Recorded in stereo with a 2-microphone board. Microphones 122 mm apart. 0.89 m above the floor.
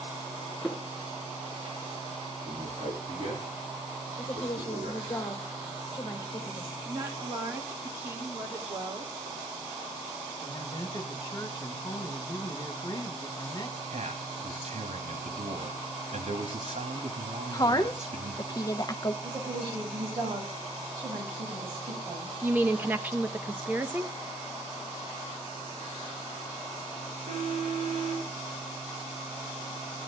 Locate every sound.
0.6 s footsteps: 5° right (ahead or behind), 2.5 m; by 2.0 s 35° right (ahead or behind), 4 m
2.4 s a man speaking: 45° right (ahead or behind), 9 m
4.2 s a woman speaking: 30° left (ahead or behind), 3.5 m
6.8 s a woman speaking: 20° right (ahead or behind), 2.5 m
10.4 s a woman speaking: 40° left (ahead or behind), 1.3 m
13.9 s a man speaking: 70° right (ahead or behind), 1.2 m
17.5 s a woman speaking: 30° left (ahead or behind), 0.6 m
19.2 s a woman speaking: 35° right (ahead or behind), 5.5 m
22.4 s a woman speaking: 15° right (ahead or behind), 0.8 m
27.3 s an alarm: 60° right (ahead or behind), 4 m